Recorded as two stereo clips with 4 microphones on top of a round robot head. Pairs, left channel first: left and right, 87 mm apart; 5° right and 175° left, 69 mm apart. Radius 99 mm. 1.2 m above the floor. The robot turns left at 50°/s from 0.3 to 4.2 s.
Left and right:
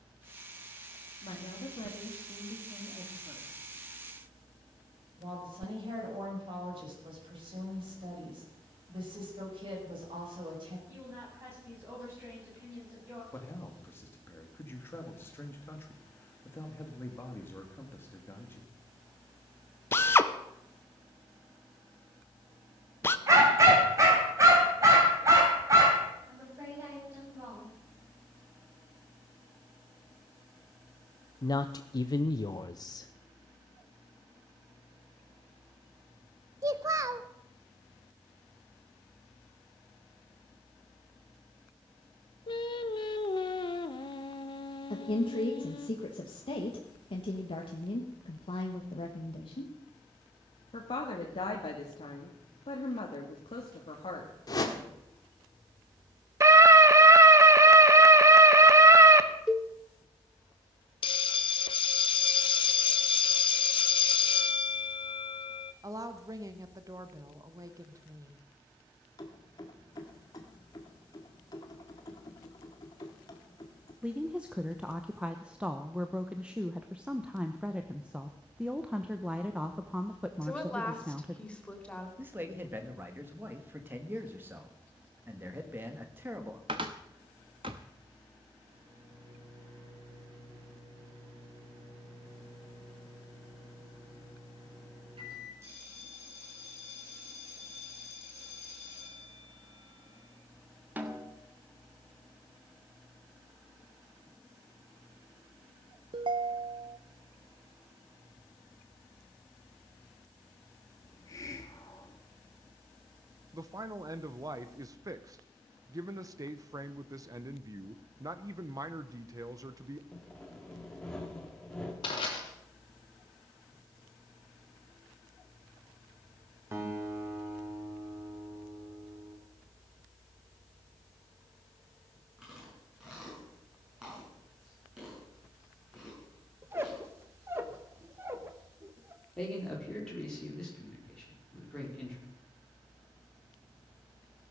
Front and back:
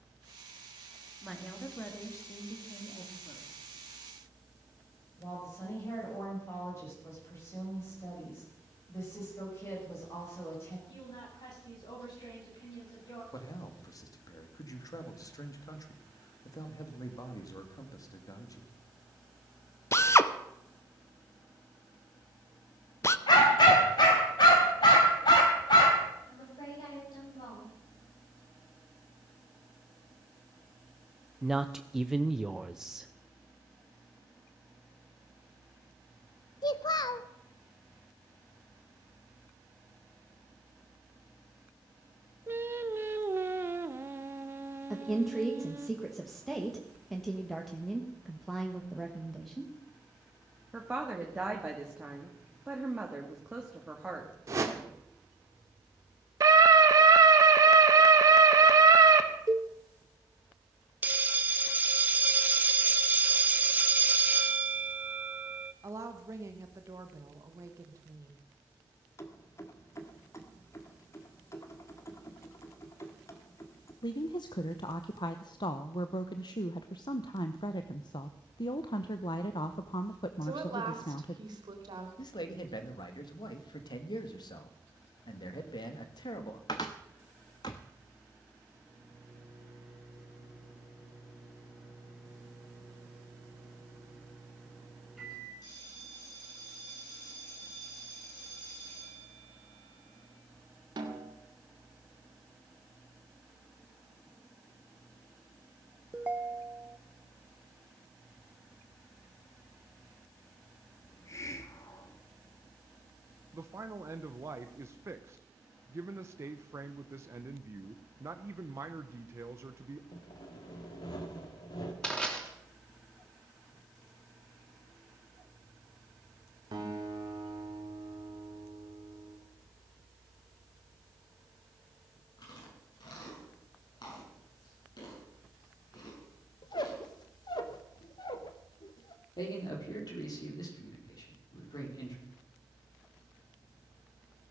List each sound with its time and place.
1.2 s a woman speaking: 85° left, 3 m; by 3.5 s 30° right, 3 m
5.2 s a woman speaking: 60° right, 6.5 m
10.9 s a woman speaking: 25° right, 7.5 m
13.3 s a man speaking: 25° left, 2 m
19.9 s a drill: 35° left, 0.9 m
23.3 s a dog barking: 30° right, 3 m
26.3 s a woman speaking: 25° right, 7 m
31.4 s a woman speaking: 95° left, 0.8 m
36.6 s a child speaking: 35° right, 0.5 m
42.5 s singing: 120° left, 0.9 m
44.9 s a woman speaking: 85° left, 1.5 m
50.7 s a woman speaking: 100° left, 1.9 m
54.5 s a whoosh: 130° left, 1.6 m
56.4 s a scream: 145° right, 1.1 m
59.5 s a cowbell: 165° right, 1.0 m
61.0 s a bell: 110° left, 0.7 m
65.8 s a woman speaking: 135° right, 1.4 m
69.2 s keys jangling: 40° left, 1.6 m
74.0 s a woman speaking: 10° right, 0.7 m
80.4 s a woman speaking: 170° left, 3 m
82.2 s a man speaking: 20° right, 1.6 m
86.7 s a cupboard door: 50° right, 0.7 m
88.7 s a microwave: 95° right, 4 m
95.6 s a bell: 30° right, 8 m
101.0 s a snare drum: 155° right, 1.5 m
106.1 s a ringtone: 110° right, 0.5 m
111.0 s a hiss: 30° left, 0.9 m
113.5 s a man speaking: 135° right, 0.8 m
120.1 s sawing: 10° left, 1.7 m
122.0 s crushing: 70° left, 4.5 m
126.7 s a guitar: 150° right, 2.5 m
132.4 s chewing: 5° right, 7 m
136.6 s a squeak: 25° right, 1.1 m
139.4 s a man speaking: 10° left, 4 m